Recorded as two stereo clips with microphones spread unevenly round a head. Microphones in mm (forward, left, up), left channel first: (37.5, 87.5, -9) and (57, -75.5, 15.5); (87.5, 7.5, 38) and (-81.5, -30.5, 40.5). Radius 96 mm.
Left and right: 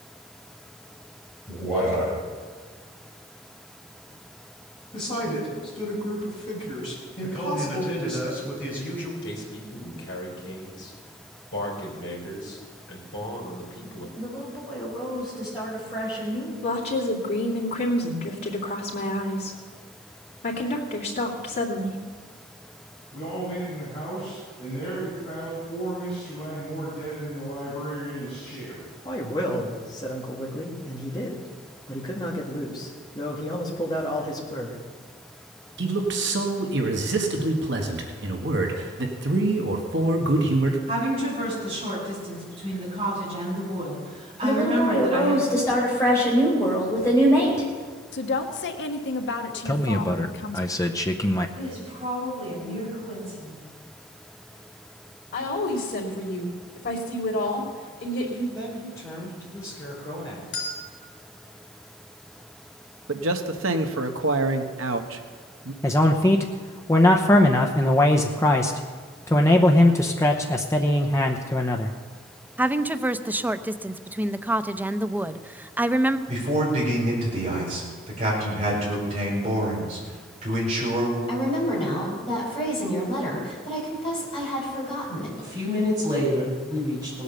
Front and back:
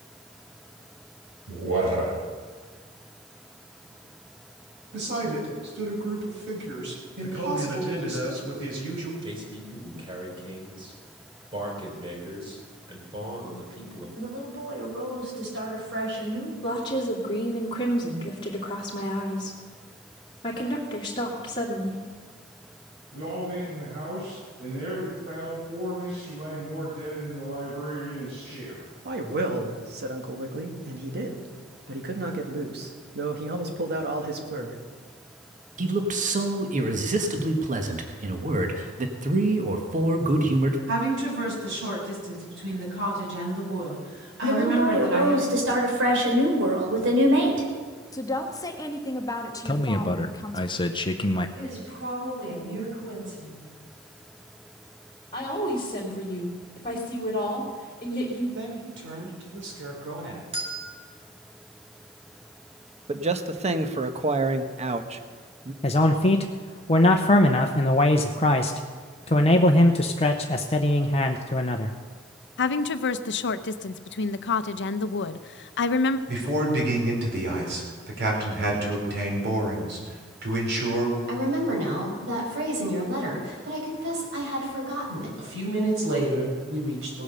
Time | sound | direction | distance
1.5 | a man speaking | 175° right | 6.5 m
4.9 | a woman speaking | 165° left | 6 m
7.2 | a man speaking | straight behind | 6 m
9.2 | a man speaking | 130° left | 4 m
14.2 | a woman speaking | 170° left | 5.5 m
16.6 | a woman speaking | 80° left | 2.5 m
23.1 | a man speaking | 160° left | 5.5 m
29.1 | a man speaking | 165° left | 2 m
35.8 | a man speaking | 120° right | 1.5 m
40.9 | a woman speaking | 145° right | 6.5 m
44.4 | a woman speaking | 175° left | 4 m
48.1 | a woman speaking | 85° left | 1.2 m
49.6 | a man speaking | 55° left | 0.8 m
51.6 | a woman speaking | 145° right | 7 m
55.3 | a woman speaking | 75° left | 3 m
58.5 | a man speaking | 170° left | 5 m
60.5 | a bell | 130° left | 2 m
63.1 | a man speaking | 110° right | 1.0 m
65.8 | a man speaking | 45° left | 0.8 m
72.6 | a woman speaking | straight ahead | 0.7 m
76.3 | a man speaking | 140° right | 4.5 m
81.3 | a woman speaking | 160° left | 5.5 m
85.4 | a woman speaking | 155° right | 7 m